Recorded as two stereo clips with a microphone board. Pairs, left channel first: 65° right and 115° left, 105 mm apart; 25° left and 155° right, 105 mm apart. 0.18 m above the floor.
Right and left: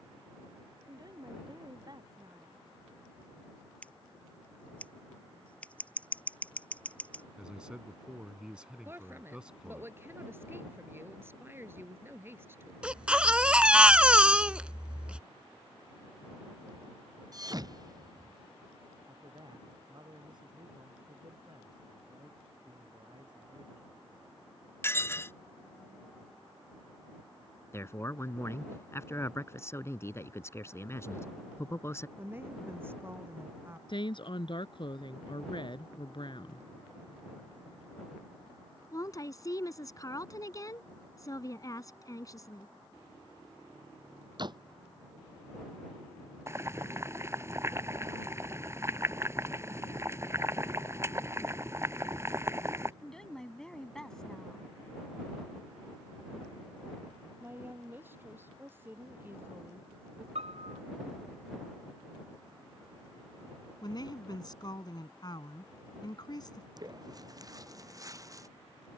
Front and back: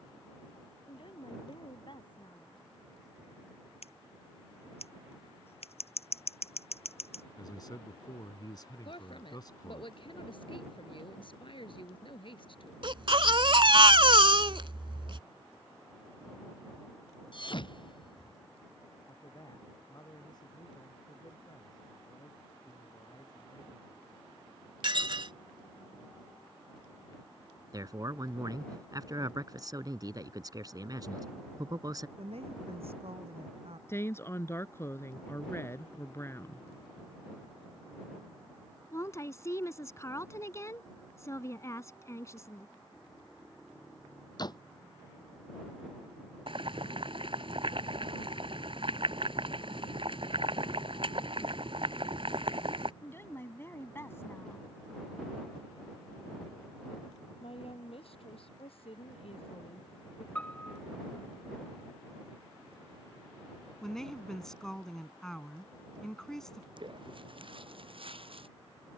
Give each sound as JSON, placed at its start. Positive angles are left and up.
{"t": 0.9, "sound": "a woman speaking", "azimuth_deg": 60}
{"t": 3.8, "sound": "scissors", "azimuth_deg": 10}
{"t": 7.4, "sound": "a man speaking", "azimuth_deg": 35}
{"t": 8.8, "sound": "a woman speaking", "azimuth_deg": 50}
{"t": 12.8, "sound": "a baby crying", "azimuth_deg": -170}
{"t": 17.3, "sound": "a thud", "azimuth_deg": 60}
{"t": 19.1, "sound": "a man speaking", "azimuth_deg": 70}
{"t": 24.8, "sound": "dishes clattering", "azimuth_deg": -130}
{"t": 27.7, "sound": "a man speaking", "azimuth_deg": -120}
{"t": 32.2, "sound": "a woman speaking", "azimuth_deg": -175}
{"t": 33.9, "sound": "a woman speaking", "azimuth_deg": -40}
{"t": 38.9, "sound": "a woman speaking", "azimuth_deg": -25}
{"t": 44.4, "sound": "a door slam", "azimuth_deg": 70}
{"t": 46.5, "sound": "boiling", "azimuth_deg": 175}
{"t": 53.0, "sound": "a woman speaking", "azimuth_deg": 5}
{"t": 57.4, "sound": "a woman speaking", "azimuth_deg": 45}
{"t": 60.4, "sound": "a piano", "azimuth_deg": 100}
{"t": 63.8, "sound": "a woman speaking", "azimuth_deg": -60}
{"t": 66.8, "sound": "footsteps", "azimuth_deg": 165}